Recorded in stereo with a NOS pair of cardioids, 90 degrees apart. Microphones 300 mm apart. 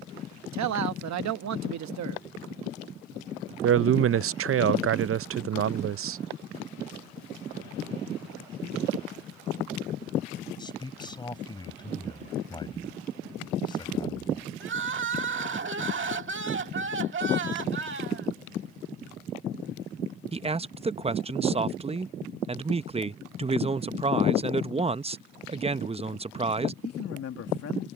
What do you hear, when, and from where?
0.5 s a man speaking: 65° right
3.6 s a man speaking: 50° right
10.6 s a man speaking: 15° left
14.6 s crying: 40° right
20.3 s a man speaking: 20° right
26.8 s a man speaking: 55° left